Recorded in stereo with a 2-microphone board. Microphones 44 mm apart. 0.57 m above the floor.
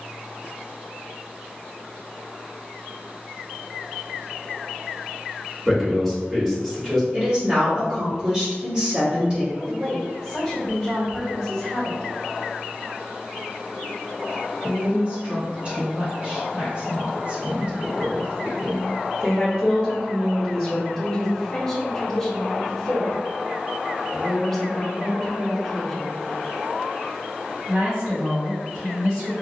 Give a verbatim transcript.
It is now accomplished in seven days. Wait, such a big John Perkins is having it. Always drunk too much, Maximoff explained to the girl freely. They had filled our communities with beauty, friendship, and tradition right before. Where was the romantic gratification? Last of all came Mister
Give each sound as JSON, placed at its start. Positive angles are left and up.
{"t": 5.7, "sound": "a man speaking", "side_deg": 0, "distance_m": 1.9}
{"t": 7.1, "sound": "a woman speaking", "side_deg": -25, "distance_m": 1.0}
{"t": 9.6, "sound": "a woman speaking", "side_deg": 5, "distance_m": 2.0}
{"t": 14.6, "sound": "a woman speaking", "side_deg": -35, "distance_m": 1.9}
{"t": 19.2, "sound": "a woman speaking", "side_deg": 0, "distance_m": 2.0}
{"t": 20.9, "sound": "a woman speaking", "side_deg": 5, "distance_m": 1.0}
{"t": 27.7, "sound": "a woman speaking", "side_deg": -5, "distance_m": 1.8}